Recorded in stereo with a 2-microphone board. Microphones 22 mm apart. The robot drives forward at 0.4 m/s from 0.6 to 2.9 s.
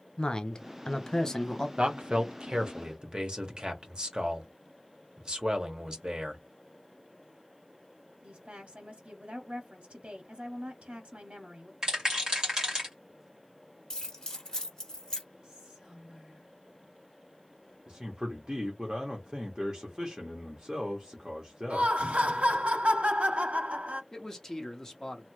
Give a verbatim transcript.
mind. I'm a person who... Doc felt carefully at the base of the captain's skull. The swelling was there. These facts I must give without reference to date, as I will not tax my memory. Summer. They seem pretty deep, but I don't think they're sufficient in themselves to cause death. It was Teeter, the spotter.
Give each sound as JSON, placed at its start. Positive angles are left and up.
{"t": 0.2, "sound": "a woman speaking", "side_deg": 30, "distance_m": 0.5}
{"t": 1.8, "sound": "a man speaking", "side_deg": -50, "distance_m": 0.8}
{"t": 8.2, "sound": "a woman speaking", "side_deg": -60, "distance_m": 0.6}
{"t": 11.8, "sound": "a rattle", "side_deg": -30, "distance_m": 1.9}
{"t": 13.9, "sound": "keys jangling", "side_deg": 20, "distance_m": 1.1}
{"t": 15.4, "sound": "whispering", "side_deg": -20, "distance_m": 2.5}
{"t": 17.9, "sound": "a man speaking", "side_deg": -30, "distance_m": 0.9}
{"t": 21.7, "sound": "laughter", "side_deg": -75, "distance_m": 0.6}
{"t": 24.1, "sound": "a man speaking", "side_deg": 15, "distance_m": 0.8}